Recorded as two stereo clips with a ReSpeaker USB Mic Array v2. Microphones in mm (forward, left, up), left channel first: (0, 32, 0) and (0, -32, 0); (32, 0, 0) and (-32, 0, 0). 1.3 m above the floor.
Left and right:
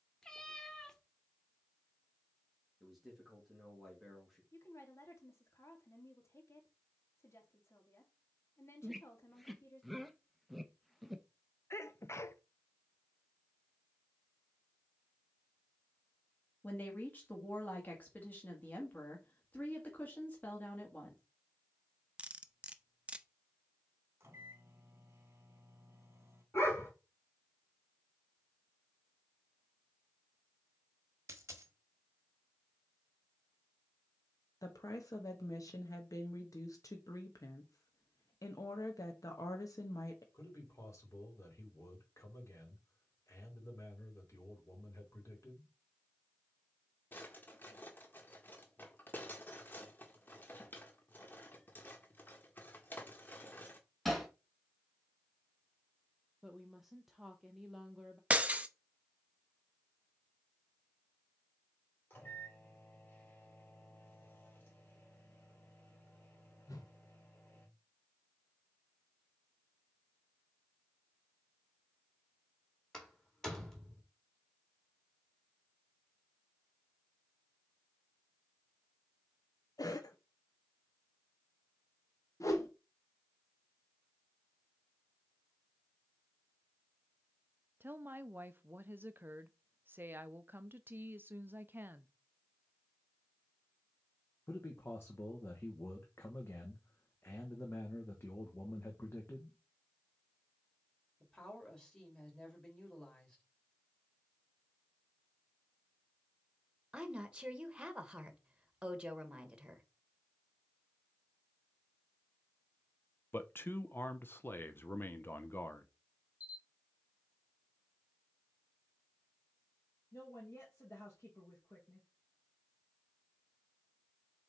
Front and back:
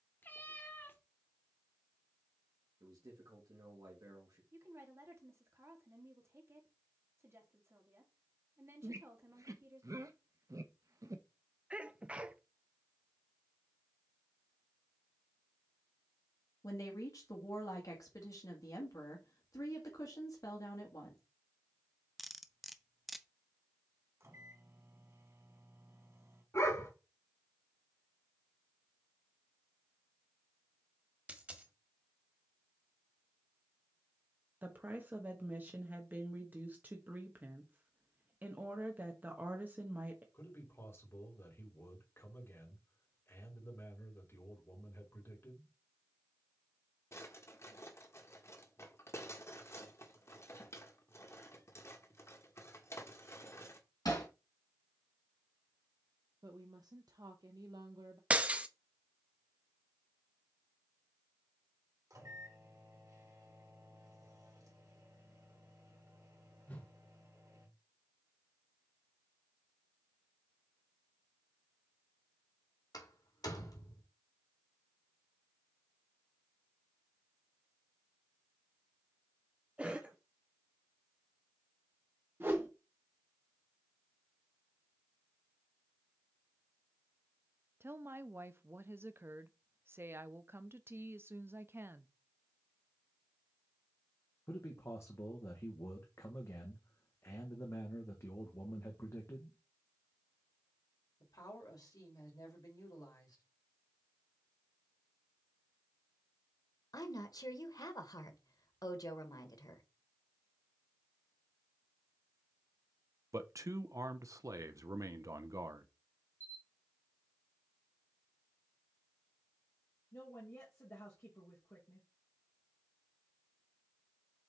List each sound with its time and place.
0.2 s a cat meowing: 20° left, 1.0 m
2.8 s a man speaking: straight behind, 1.9 m
4.5 s a woman speaking: 135° left, 2 m
8.8 s a squeak: straight behind, 0.7 m
11.7 s a sneeze: 115° left, 0.7 m
16.6 s a woman speaking: 25° left, 1.7 m
22.2 s cutlery clinking: 95° right, 0.5 m
24.2 s a microwave: 140° right, 1.8 m
26.5 s a dog barking: 45° left, 4.5 m
31.3 s a dropped coin: 120° right, 1.3 m
34.6 s a woman speaking: 120° left, 1.2 m
40.3 s a man speaking: 50° left, 3.5 m
47.1 s a drawer: 35° left, 1.4 m
54.0 s hammering: 5° left, 3.5 m
56.4 s a woman speaking: 175° right, 0.8 m
58.3 s breaking glass: 135° right, 0.7 m
62.1 s a microwave: 150° left, 2.5 m
66.7 s a whoosh: 65° left, 1.7 m
72.9 s a door slam: 10° left, 2 m
79.8 s a cough: 110° left, 0.7 m
82.4 s a whoosh: 125° left, 1.5 m
87.8 s a woman speaking: 140° right, 0.6 m
94.5 s a man speaking: 40° left, 1.2 m
101.2 s a woman speaking: 15° left, 3 m
106.9 s a woman speaking: 15° right, 1.3 m
113.3 s a man speaking: 145° left, 0.7 m
116.4 s a camera shutter: 150° right, 1.2 m
120.1 s a woman speaking: 45° left, 2 m